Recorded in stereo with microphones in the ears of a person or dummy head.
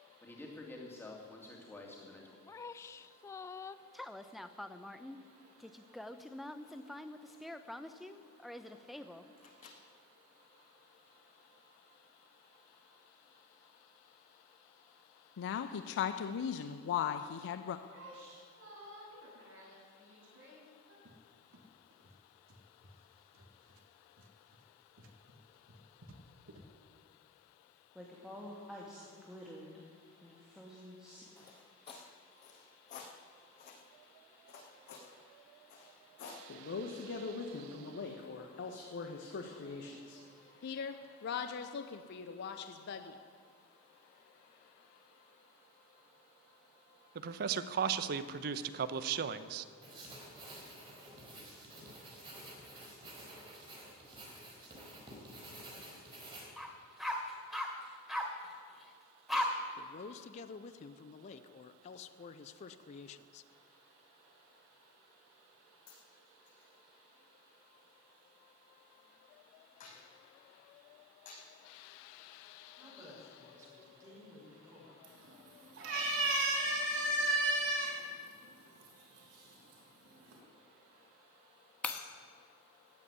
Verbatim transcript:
But he did forget himself once or twice within a tw- Tell us now, Father Martin. Did you go to the mountains and find what the spirit promised you? Or is it a fable? Now he tried to reason why he had run. Like a ball of ice glittered in a frozen sea. He rose together with him from the lake or else were his first creations. Peter, Roger is looking for you to wash his buggy. The professor cautiously produced a couple of shillings. They rose together with him from the lake, or else were his first creations.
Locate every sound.
0.2 s a man speaking: 15° left (ahead or behind), 2.5 m
2.5 s a woman speaking: 15° left (ahead or behind), 0.6 m
3.9 s a woman speaking: 5° left (ahead or behind), 0.8 m
9.4 s a microwave: 45° left (ahead or behind), 1.8 m
15.4 s a woman speaking: 70° left (ahead or behind), 0.7 m
17.9 s a woman speaking: 75° right (ahead or behind), 7.5 m
21.1 s a cupboard door: 80° right, 2.0 m
27.9 s a woman speaking: 5° right (ahead or behind), 1.9 m
31.4 s footsteps: 25° left (ahead or behind), 2 m; by 36.4 s 70° left (ahead or behind), 5.5 m
36.5 s a man speaking: 65° left (ahead or behind), 1.5 m
40.6 s a woman speaking: 60° left (ahead or behind), 0.9 m
47.1 s a man speaking: 60° right (ahead or behind), 0.8 m
49.8 s writing: 30° right (ahead or behind), 4 m
56.6 s a dog barking: centre (ahead or behind), 1.8 m
59.8 s a man speaking: 35° left (ahead or behind), 0.7 m
65.9 s a dropped coin: 45° left (ahead or behind), 6 m
72.8 s a woman speaking: 20° right (ahead or behind), 5.5 m
75.0 s a cat meowing: 75° right (ahead or behind), 3.5 m
81.8 s breaking glass: 5° left (ahead or behind), 1.1 m